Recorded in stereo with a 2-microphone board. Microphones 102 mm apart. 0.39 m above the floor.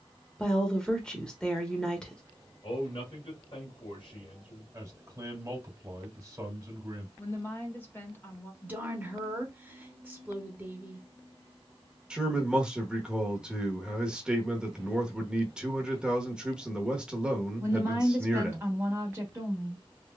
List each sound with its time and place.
0.4 s a woman speaking: 10° left (ahead or behind), 1.1 m
2.6 s a man speaking: 55° left (ahead or behind), 1.9 m
4.7 s a man speaking: 30° right (ahead or behind), 1.7 m
7.2 s a woman speaking: 20° left (ahead or behind), 1.1 m
8.6 s a woman speaking: 15° right (ahead or behind), 0.8 m
12.1 s a man speaking: 10° right (ahead or behind), 0.9 m
17.6 s a woman speaking: 25° right (ahead or behind), 1.2 m